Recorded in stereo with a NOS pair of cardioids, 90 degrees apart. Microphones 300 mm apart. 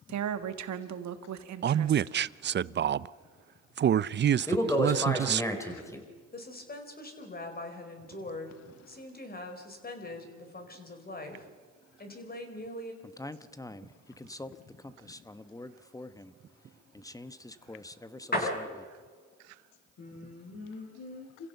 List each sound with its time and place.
0.1 s a woman speaking: 65° right, 1.8 m
1.6 s a man speaking: 40° right, 0.5 m
4.5 s a man speaking: 10° left, 5 m
6.3 s a woman speaking: 30° left, 4.5 m
13.0 s a man speaking: 10° left, 1.0 m
18.3 s a door slam: 30° left, 9.5 m
20.0 s singing: 50° left, 7 m